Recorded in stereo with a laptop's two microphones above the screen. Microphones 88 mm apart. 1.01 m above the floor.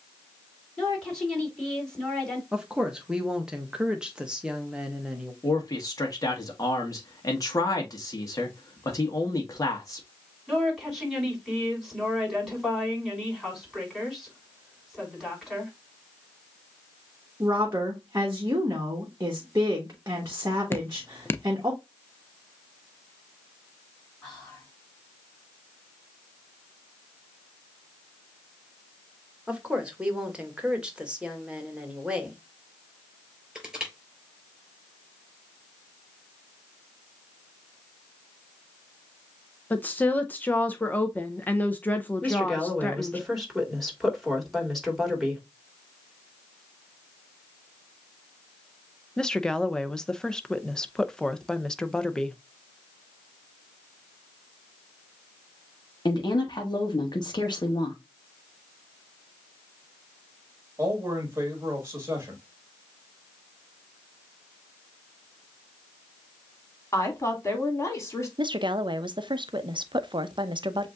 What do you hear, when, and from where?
0.8 s a woman speaking: 5° left (ahead or behind), 3 m
2.5 s a woman speaking: 10° right (ahead or behind), 0.8 m
5.4 s a man speaking: 40° left (ahead or behind), 1.2 m
10.5 s a woman speaking: centre (ahead or behind), 5 m
17.4 s a woman speaking: 35° right (ahead or behind), 1.1 m
20.7 s dripping: 25° left (ahead or behind), 0.5 m
24.2 s whispering: 10° left (ahead or behind), 2.5 m
29.5 s a woman speaking: 15° right (ahead or behind), 1.7 m
33.5 s crushing: 10° right (ahead or behind), 4 m
39.7 s a woman speaking: 20° left (ahead or behind), 0.7 m
42.2 s a woman speaking: centre (ahead or behind), 2.5 m
49.2 s a woman speaking: 5° left (ahead or behind), 0.6 m
56.0 s a woman speaking: 55° left (ahead or behind), 1.0 m
60.8 s a man speaking: 30° right (ahead or behind), 1.7 m
66.9 s a woman speaking: 30° left (ahead or behind), 2.5 m
68.4 s a woman speaking: 60° right (ahead or behind), 0.6 m